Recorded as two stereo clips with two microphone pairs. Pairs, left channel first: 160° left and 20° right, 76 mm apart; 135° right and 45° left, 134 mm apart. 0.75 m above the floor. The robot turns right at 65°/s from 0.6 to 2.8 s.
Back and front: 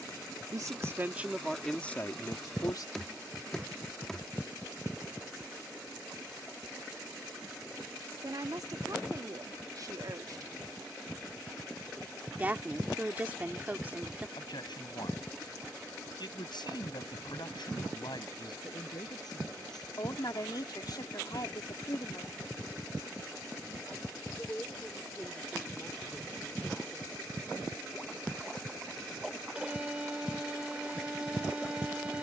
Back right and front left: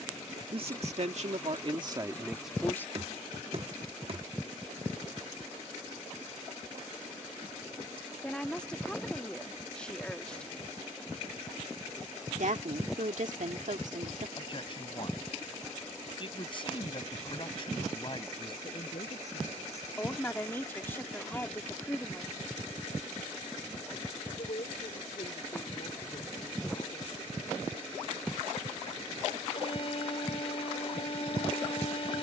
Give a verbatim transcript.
This extension of our insight makes force Then I must accompany you, she urged. Daphne, who had just been coaxed into the Objection one. It would seem that the production is widely in great acceptance. Old Mother Nature shook her head disapprovingly.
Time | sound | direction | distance
0.5 | a man speaking | 10° left | ?
3.0 | knocking | 80° left | ?
8.2 | a woman speaking | 55° right | ?
12.4 | a woman speaking | 50° left | ?
14.4 | a man speaking | 175° left | ?
18.6 | a woman speaking | 165° right | ?
20.0 | a woman speaking | 155° left | ?
24.4 | a woman speaking | 125° right | ?
29.6 | a violin | 95° right | ?